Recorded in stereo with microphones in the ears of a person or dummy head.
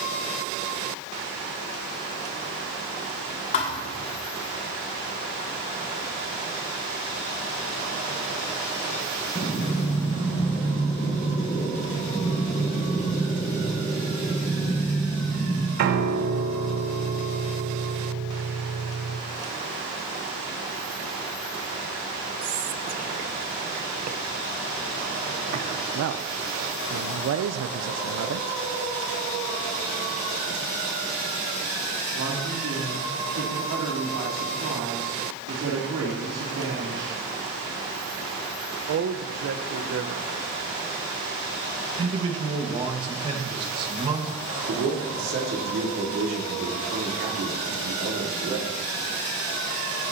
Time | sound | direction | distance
3.5 | a thud | 30° left (ahead or behind) | 1.1 m
9.3 | breathing | 30° left (ahead or behind) | 1.7 m
15.8 | a piano | 55° right (ahead or behind) | 1.0 m
22.4 | whispering | 45° right (ahead or behind) | 0.9 m
25.9 | a man speaking | 80° right | 0.5 m
32.1 | a man speaking | 75° right (ahead or behind) | 3 m
38.9 | a man speaking | 65° right (ahead or behind) | 1.0 m
42.0 | a man speaking | 35° right (ahead or behind) | 1.6 m
44.7 | a man speaking | 60° right (ahead or behind) | 3.5 m